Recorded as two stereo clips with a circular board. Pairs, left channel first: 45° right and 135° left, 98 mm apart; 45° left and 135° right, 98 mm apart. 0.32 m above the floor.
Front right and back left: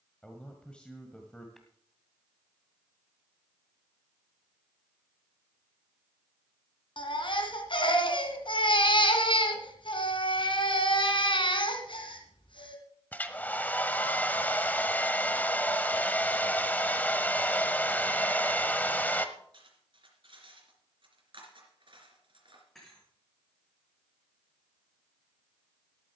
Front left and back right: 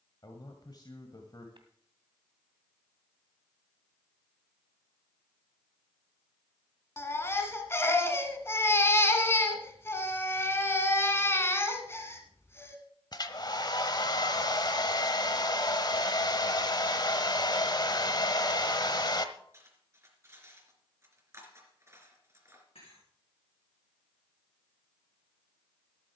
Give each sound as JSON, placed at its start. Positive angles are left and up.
{"t": 0.2, "sound": "a man speaking", "azimuth_deg": 30, "distance_m": 1.7}
{"t": 1.6, "sound": "tapping", "azimuth_deg": -130, "distance_m": 1.9}
{"t": 7.0, "sound": "a baby crying", "azimuth_deg": -20, "distance_m": 1.6}
{"t": 13.1, "sound": "a hair dryer", "azimuth_deg": 20, "distance_m": 0.9}
{"t": 19.5, "sound": "cutlery clinking", "azimuth_deg": 165, "distance_m": 3.5}
{"t": 22.8, "sound": "a thud", "azimuth_deg": 40, "distance_m": 6.0}